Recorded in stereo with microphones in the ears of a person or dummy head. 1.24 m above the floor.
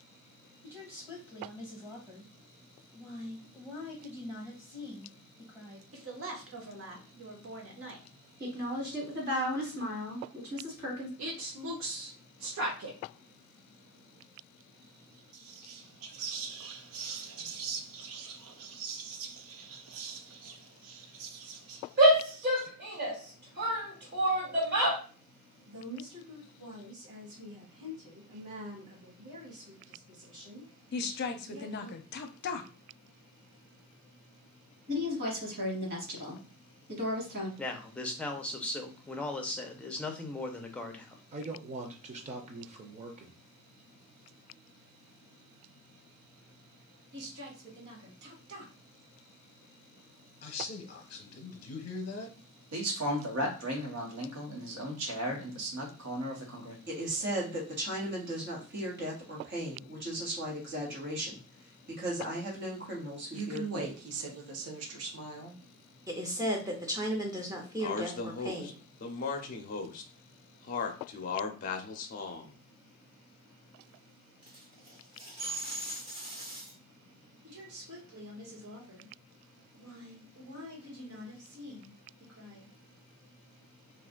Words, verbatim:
He turned swiftly on Missus Lawford. Why, why could you not have seen? He cried. If the left overlap, you were born at night. He acknowledged it with a bow and a smile, which Missus Perkins... It looks striking. Mister Penis, turn toward the mouth! Though Mister Booth was, as we have hinted, a man of a very sweet disposition... He strikes with the knocker. Top, top! Lydia's voice was heard in the vestibule. The door was thrown. Now, this palace of silk, when all is said, is nothing more than a guardhouse. I don't want to stop you from working. He strikes with the knocker. Top, top! I say, Oxenden, did you hear that? These formed the rat ring around Lincoln in his own chair in the snug corner of the congregation. It is said that the Chinaman does not fear death or pain, which is a slight exaggeration, because I have known criminals who you fear... You can wait, he said with a sinister smile. It is said that the Chinaman does not fear Ours death or host, pain. The marching host, hark to our battle song. He turned swiftly on Missus Lawford. Why, why did you not have seen?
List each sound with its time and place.
0.6 s a woman speaking: 10° right (ahead or behind), 1.5 m
5.9 s a woman speaking: 65° right (ahead or behind), 1.1 m
8.4 s a woman speaking: 55° right (ahead or behind), 1.9 m
11.2 s a woman speaking: 75° right (ahead or behind), 0.8 m
15.3 s whispering: 75° right (ahead or behind), 0.7 m
22.0 s a shout: 55° right (ahead or behind), 1.8 m
25.7 s a woman speaking: 30° right (ahead or behind), 1.5 m
30.9 s a woman speaking: 55° left (ahead or behind), 0.5 m
34.9 s a woman speaking: 55° right (ahead or behind), 1.3 m
37.6 s a man speaking: 5° left (ahead or behind), 0.6 m
41.3 s a man speaking: 35° right (ahead or behind), 0.5 m
47.1 s a woman speaking: 60° right (ahead or behind), 1.5 m
50.4 s a man speaking: 50° left (ahead or behind), 0.7 m
52.7 s a man speaking: 85° right, 1.2 m
56.9 s a woman speaking: 55° right (ahead or behind), 1.4 m
63.3 s a woman speaking: 75° right (ahead or behind), 1.0 m
66.1 s a woman speaking: 20° right (ahead or behind), 0.8 m
67.8 s a man speaking: 35° left (ahead or behind), 0.5 m
74.4 s a dropped coin: 30° right (ahead or behind), 1.3 m
77.4 s a woman speaking: 70° right (ahead or behind), 1.5 m